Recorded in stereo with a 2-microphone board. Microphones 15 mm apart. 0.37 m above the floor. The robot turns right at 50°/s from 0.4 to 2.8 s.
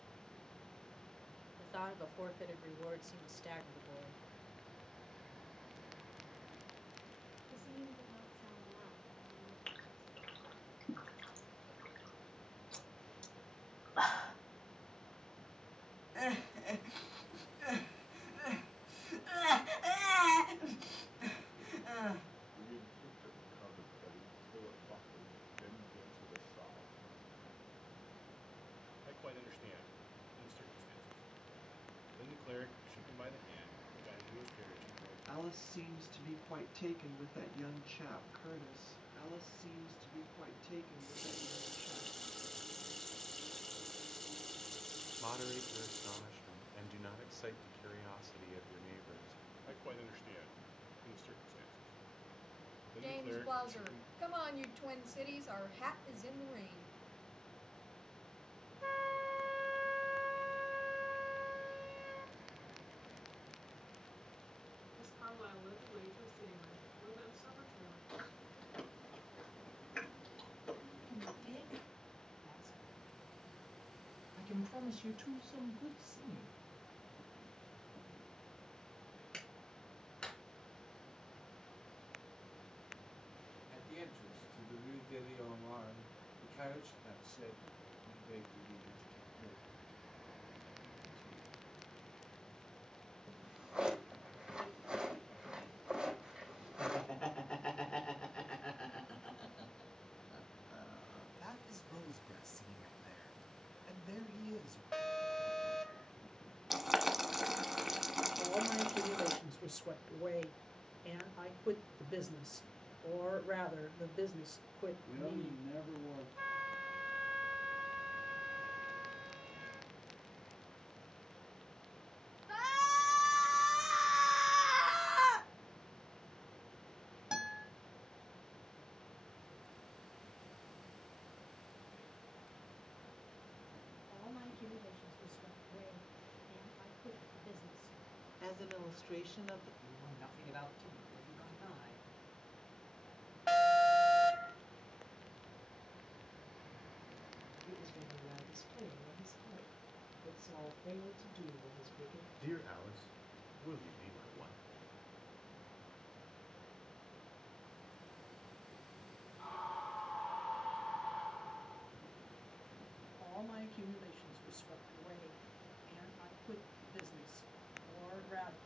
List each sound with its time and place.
1.6 s a woman speaking: 25° left (ahead or behind), 0.9 m; by 4.2 s 15° left (ahead or behind), 0.9 m
7.5 s a woman speaking: 55° right (ahead or behind), 3.5 m
9.7 s a gasp: 80° left, 2.5 m
16.1 s crying: 5° right (ahead or behind), 1.7 m
22.6 s a man speaking: 70° left (ahead or behind), 4.5 m
29.1 s a man speaking: 40° right (ahead or behind), 1.0 m
35.3 s a woman speaking: 60° left (ahead or behind), 4.5 m
39.1 s a woman speaking: 60° left (ahead or behind), 5 m
41.0 s a running tap: 35° left (ahead or behind), 1.1 m
45.2 s a man speaking: 5° right (ahead or behind), 0.8 m
49.7 s a man speaking: 10° right (ahead or behind), 1.0 m
53.0 s a woman speaking: 15° right (ahead or behind), 1.3 m
58.8 s a flute: 10° right (ahead or behind), 1.4 m
65.0 s a woman speaking: 45° right (ahead or behind), 3.5 m
68.1 s chewing: 65° left (ahead or behind), 5.5 m
71.1 s a woman speaking: 20° left (ahead or behind), 2.0 m
74.4 s a woman speaking: 50° right (ahead or behind), 2 m
79.3 s a clap: 65° left (ahead or behind), 3.5 m
83.7 s a man speaking: 35° left (ahead or behind), 1.9 m
87.0 s a man speaking: 55° left (ahead or behind), 2 m
93.3 s a drawer: 90° right, 3.5 m
96.8 s laughter: 75° left (ahead or behind), 4.5 m
101.4 s a man speaking: 25° left (ahead or behind), 1.9 m
104.9 s an alarm: 25° left (ahead or behind), 0.8 m
106.7 s boiling: 20° right (ahead or behind), 1.1 m
108.4 s a woman speaking: 25° left (ahead or behind), 1.2 m
115.0 s a man speaking: 70° left (ahead or behind), 5.5 m
116.4 s a flute: 70° right (ahead or behind), 0.9 m
122.5 s a shout: 15° right (ahead or behind), 1.2 m
127.3 s a guitar: 50° right (ahead or behind), 1.9 m
134.1 s a woman speaking: 65° left (ahead or behind), 4 m
138.4 s a woman speaking: 20° left (ahead or behind), 1.0 m
139.8 s a man speaking: 40° left (ahead or behind), 2.5 m
143.5 s an alarm: 5° left (ahead or behind), 1.5 m
147.7 s a woman speaking: 80° left, 6 m
152.4 s a man speaking: 20° left (ahead or behind), 0.9 m
159.4 s a scream: 60° left (ahead or behind), 4 m
163.2 s a woman speaking: 60° left (ahead or behind), 2 m